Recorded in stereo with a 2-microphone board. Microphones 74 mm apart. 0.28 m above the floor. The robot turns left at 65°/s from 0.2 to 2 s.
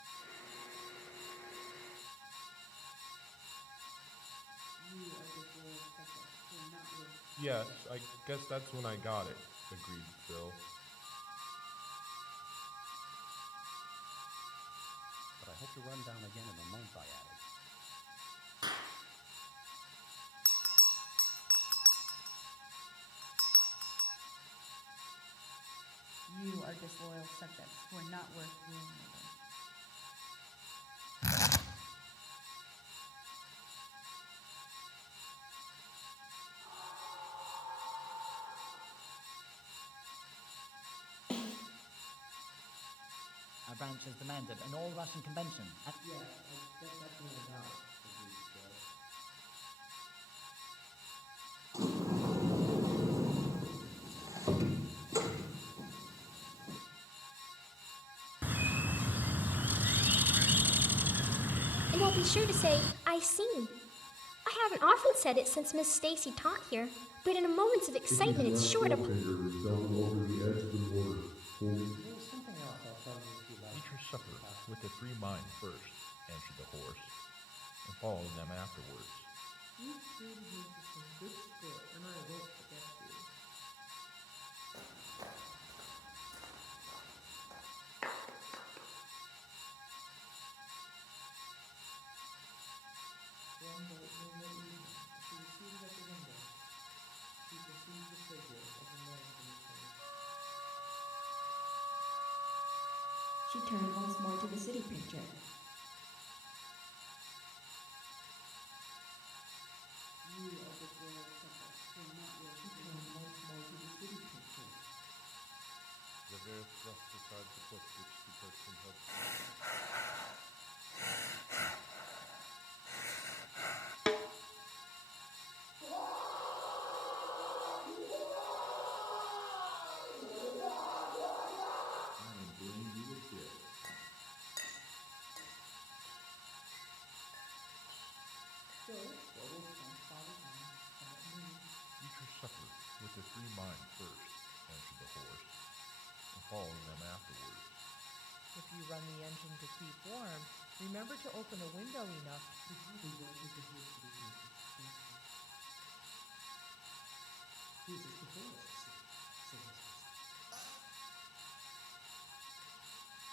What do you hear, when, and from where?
4.8 s a woman speaking: 20° right (ahead or behind), 6 m
7.4 s a man speaking: 20° right (ahead or behind), 1.1 m
11.0 s a flute: 30° right (ahead or behind), 2.5 m
15.4 s a man speaking: 5° right (ahead or behind), 0.9 m
18.6 s a clap: 70° right (ahead or behind), 3.5 m
20.4 s a bell: 20° left (ahead or behind), 0.7 m
26.3 s a woman speaking: 30° left (ahead or behind), 1.9 m
31.2 s tearing paper: 50° left (ahead or behind), 0.9 m
36.6 s a scream: 75° right (ahead or behind), 10 m
41.3 s a snare drum: 15° left (ahead or behind), 3.5 m
43.7 s a man speaking: 20° right (ahead or behind), 1.2 m
46.0 s a man speaking: 65° left (ahead or behind), 5.5 m
51.7 s a sliding door: 45° right (ahead or behind), 2.5 m
58.4 s a bird: 25° right (ahead or behind), 0.5 m
61.9 s a woman speaking: 10° right (ahead or behind), 1.1 m
68.1 s a man speaking: 65° right (ahead or behind), 5.5 m
71.9 s a man speaking: 65° right (ahead or behind), 5 m
73.7 s a man speaking: 20° left (ahead or behind), 1.1 m
79.8 s a woman speaking: 5° right (ahead or behind), 3.5 m
84.7 s footsteps: 55° right (ahead or behind), 8 m; by 87.7 s 45° right (ahead or behind), 7 m
88.0 s a clap: 10° left (ahead or behind), 4.5 m
93.6 s a woman speaking: 30° right (ahead or behind), 5.5 m
100.0 s a flute: 50° right (ahead or behind), 0.6 m
103.5 s a woman speaking: 5° left (ahead or behind), 7.5 m
110.2 s a woman speaking: 70° right (ahead or behind), 5 m
112.5 s a woman speaking: 25° left (ahead or behind), 7 m
116.3 s a man speaking: 20° right (ahead or behind), 1.4 m
119.1 s breathing: 40° left (ahead or behind), 0.7 m
124.1 s a snare drum: 10° left (ahead or behind), 1.4 m
125.8 s a scream: 60° left (ahead or behind), 9 m
132.2 s a man speaking: 5° left (ahead or behind), 4 m
133.8 s a clink: 50° left (ahead or behind), 7.5 m
138.8 s a man speaking: 45° right (ahead or behind), 6.5 m
142.0 s a man speaking: 25° right (ahead or behind), 1.4 m
148.6 s a woman speaking: 20° right (ahead or behind), 1.0 m
152.7 s a woman speaking: 15° left (ahead or behind), 3.5 m
157.9 s a man speaking: 50° left (ahead or behind), 3.5 m
160.5 s a cupboard door: 65° right (ahead or behind), 4.5 m